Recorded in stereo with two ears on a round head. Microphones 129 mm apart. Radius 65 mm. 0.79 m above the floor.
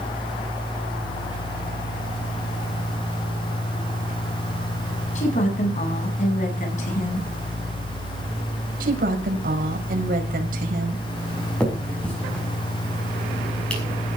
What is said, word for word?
She brought them all and read them to him. She brought them all and read them to him.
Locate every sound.
5.2 s a woman speaking: 55° left (ahead or behind), 7.5 m
8.8 s a woman speaking: 65° right (ahead or behind), 5.5 m
11.6 s a finger snap: 10° left (ahead or behind), 5.5 m